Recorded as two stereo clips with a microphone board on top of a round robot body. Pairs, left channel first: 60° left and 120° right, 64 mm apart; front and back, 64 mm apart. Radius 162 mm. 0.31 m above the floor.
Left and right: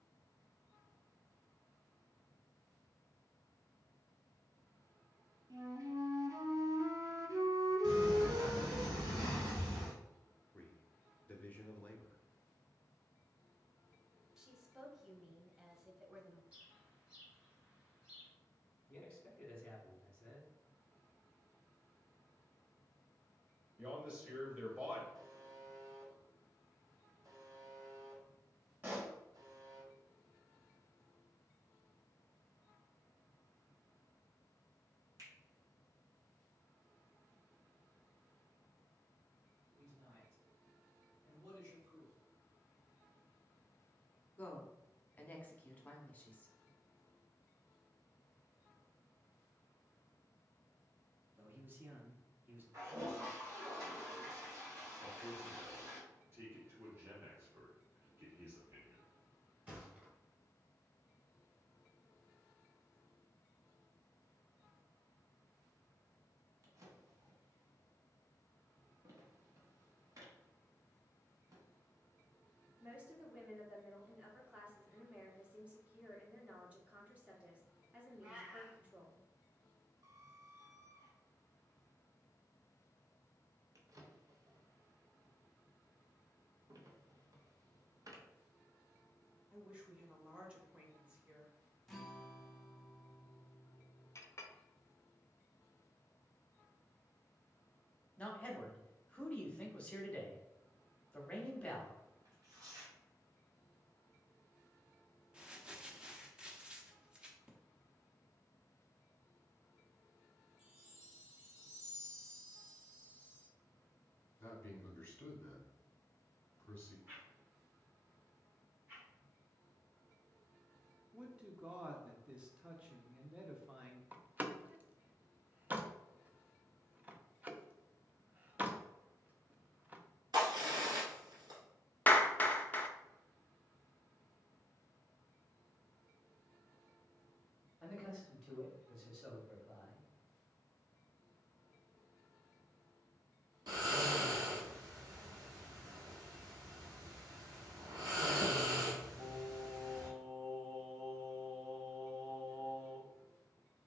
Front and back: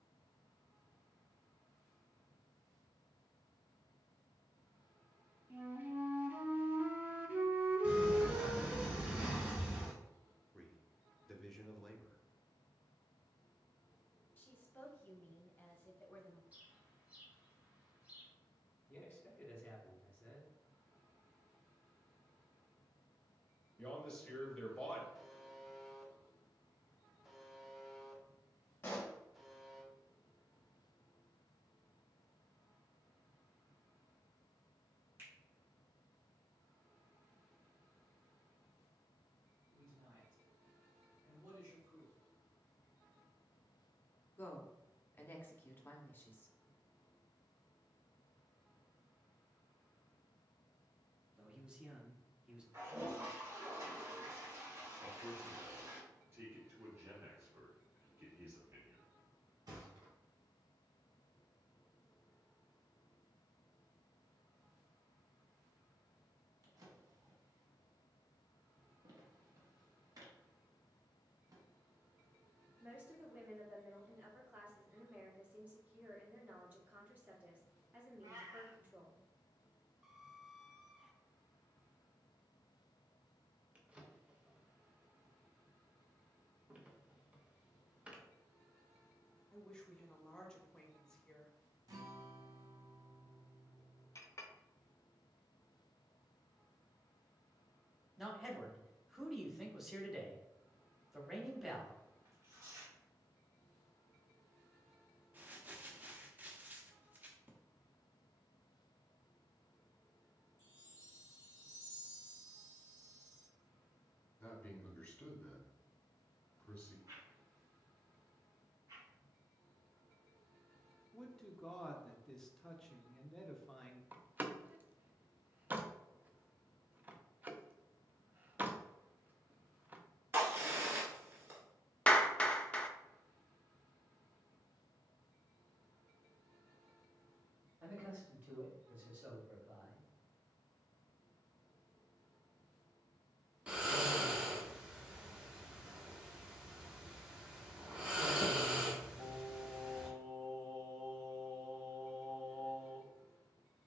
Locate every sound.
5.5 s a flute: 120° right, 0.7 m
7.8 s a sliding door: 110° right, 0.8 m
10.5 s a man speaking: 85° left, 0.9 m
14.4 s a woman speaking: 45° right, 1.1 m
16.5 s a bird: 170° right, 1.4 m
18.9 s a man speaking: 10° left, 1.6 m
23.8 s a man speaking: 70° right, 1.5 m
25.1 s a buzzer: 90° right, 0.8 m
28.8 s a pop: 60° right, 0.8 m
35.2 s a finger snap: 130° right, 1.8 m
39.7 s a man speaking: 155° right, 2.0 m
44.4 s a woman speaking: 20° left, 1.1 m
51.3 s a man speaking: 115° right, 1.0 m
52.7 s a toilet flushing: 145° right, 2.0 m
55.0 s a man speaking: 150° right, 1.3 m
59.7 s a thud: 170° left, 1.5 m
66.6 s a drawer: 155° right, 1.0 m
72.8 s a woman speaking: 160° right, 1.4 m
78.2 s a cat meowing: 165° left, 1.3 m
80.0 s a squeak: 100° right, 0.7 m
83.8 s a drawer: 110° right, 0.8 m
89.5 s a woman speaking: 65° right, 1.2 m
91.9 s a guitar: 145° left, 0.6 m
94.2 s a clink: 30° left, 0.6 m
98.2 s a man speaking: 100° left, 1.3 m
102.2 s tearing paper: 140° right, 1.7 m
105.3 s crumpling: 175° right, 0.9 m
110.6 s a chime: 165° left, 1.8 m
114.4 s a man speaking: 30° left, 1.3 m
117.1 s a whoosh: 170° right, 1.7 m
121.1 s a man speaking: 70° right, 0.9 m
124.1 s a door slam: 155° right, 0.6 m
130.3 s a crack: 125° right, 1.0 m
132.1 s a clap: 45° left, 0.7 m
137.8 s a man speaking: 150° left, 1.4 m
143.7 s snoring: 105° right, 1.1 m
149.2 s singing: 160° right, 1.9 m